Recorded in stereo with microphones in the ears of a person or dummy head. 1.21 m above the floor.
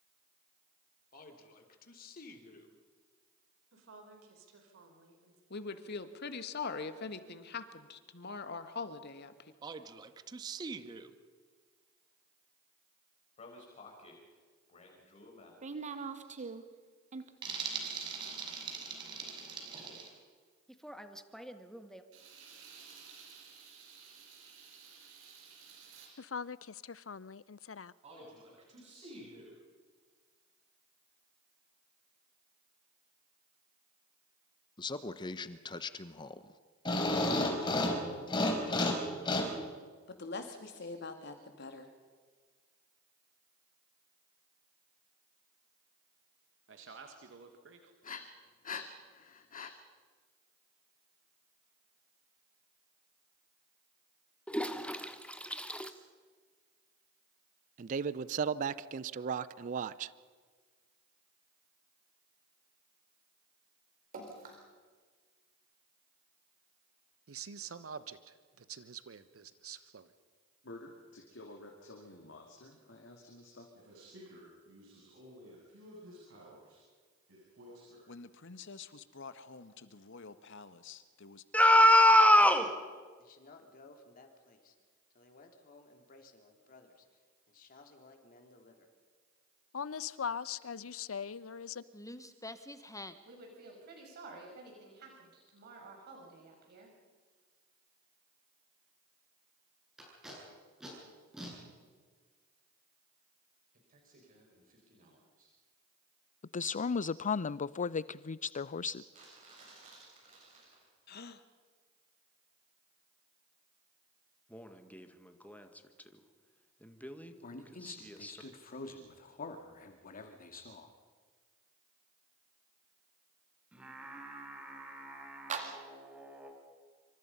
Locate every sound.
1.1 s a man speaking: 50° left (ahead or behind), 3 m
3.7 s a woman speaking: 80° right, 5 m
5.5 s a woman speaking: 60° left (ahead or behind), 1.8 m
9.6 s a man speaking: 25° right (ahead or behind), 1.7 m
13.4 s a man speaking: 40° left (ahead or behind), 5 m
15.6 s a woman speaking: 40° right (ahead or behind), 1.9 m
17.4 s frying: 30° right (ahead or behind), 6 m
20.7 s a woman speaking: 5° left (ahead or behind), 1.4 m
22.1 s frying: 80° right, 6 m
26.2 s a woman speaking: 70° left (ahead or behind), 0.6 m
28.0 s a man speaking: 35° right (ahead or behind), 9 m
34.8 s a man speaking: 25° left (ahead or behind), 0.9 m
36.9 s a drill: 30° left (ahead or behind), 4 m
40.1 s a woman speaking: 65° left (ahead or behind), 2.5 m
46.7 s a man speaking: 65° right (ahead or behind), 1.8 m
48.0 s breathing: 50° left (ahead or behind), 1.7 m
54.5 s a toilet flushing: 10° left (ahead or behind), 1.1 m
57.8 s a man speaking: 40° right (ahead or behind), 0.6 m
64.1 s dripping: 45° right (ahead or behind), 4 m
67.3 s a man speaking: 70° right (ahead or behind), 1.1 m
70.6 s a man speaking: 75° left (ahead or behind), 3 m
73.8 s a man speaking: 80° right, 7.5 m
78.1 s a man speaking: 70° left (ahead or behind), 1.4 m
81.5 s a scream: 10° left (ahead or behind), 2 m
83.2 s a man speaking: 50° left (ahead or behind), 3 m
89.7 s a woman speaking: 85° left, 0.7 m
91.9 s a woman speaking: 20° left (ahead or behind), 1.0 m
93.2 s a woman speaking: 55° right (ahead or behind), 6 m
100.0 s tape being pulled: 5° right (ahead or behind), 8 m
103.7 s a man speaking: 45° right (ahead or behind), 5.5 m
106.4 s a woman speaking: 45° left (ahead or behind), 0.5 m
109.1 s crumpling: 45° right (ahead or behind), 7.5 m
111.1 s a gasp: 55° left (ahead or behind), 1.3 m
114.5 s a man speaking: 10° left (ahead or behind), 1.9 m
117.4 s a man speaking: 50° left (ahead or behind), 2 m
123.7 s singing: 5° right (ahead or behind), 4 m
125.5 s a clap: 40° right (ahead or behind), 1.9 m